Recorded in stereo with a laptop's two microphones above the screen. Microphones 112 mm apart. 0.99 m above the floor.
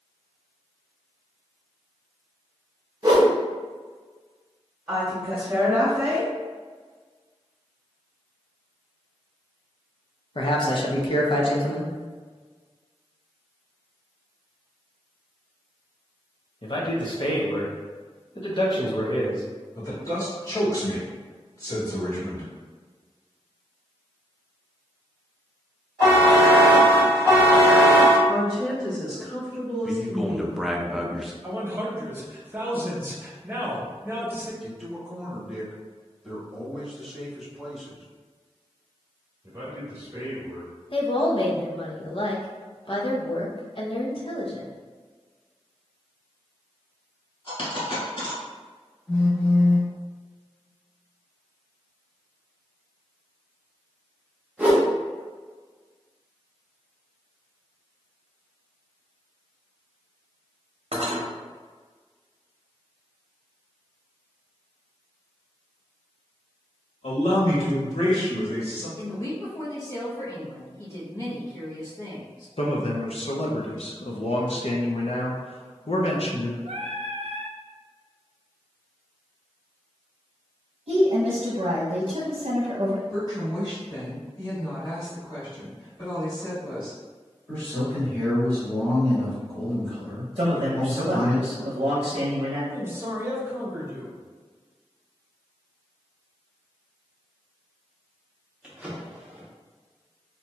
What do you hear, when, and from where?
3.0 s a whoosh: 35° right (ahead or behind), 0.8 m
4.9 s a woman speaking: 15° right (ahead or behind), 1.8 m
10.3 s a man speaking: 50° left (ahead or behind), 0.6 m
16.6 s a man speaking: 45° left (ahead or behind), 0.7 m
19.8 s a man speaking: 35° left (ahead or behind), 1.9 m
26.0 s a buzzer: 20° left (ahead or behind), 1.6 m
28.3 s a woman speaking: 35° left (ahead or behind), 1.3 m
29.9 s a man speaking: 5° right (ahead or behind), 0.7 m
31.4 s a man speaking: 20° right (ahead or behind), 0.6 m
34.6 s a man speaking: 5° right (ahead or behind), 1.3 m
39.4 s a man speaking: 20° right (ahead or behind), 1.4 m
40.9 s a woman speaking: 55° left (ahead or behind), 0.7 m
47.5 s a dropped coin: 50° left (ahead or behind), 1.3 m
49.1 s a phone buzzing: 25° left (ahead or behind), 1.5 m
54.6 s a whoosh: 15° right (ahead or behind), 1.0 m
60.9 s cutlery clinking: 60° right (ahead or behind), 0.8 m
67.0 s a man speaking: 60° left (ahead or behind), 1.5 m
69.0 s a woman speaking: 30° left (ahead or behind), 0.8 m
72.6 s a man speaking: 65° left (ahead or behind), 0.5 m
76.7 s singing: 60° right (ahead or behind), 0.5 m
80.9 s a woman speaking: 65° right (ahead or behind), 0.8 m
83.1 s a woman speaking: 40° left (ahead or behind), 1.6 m
87.5 s a man speaking: 15° left (ahead or behind), 1.3 m
90.4 s a man speaking: 50° right (ahead or behind), 0.8 m
92.7 s a man speaking: 20° right (ahead or behind), 0.6 m
98.6 s a drawer: 10° right (ahead or behind), 0.8 m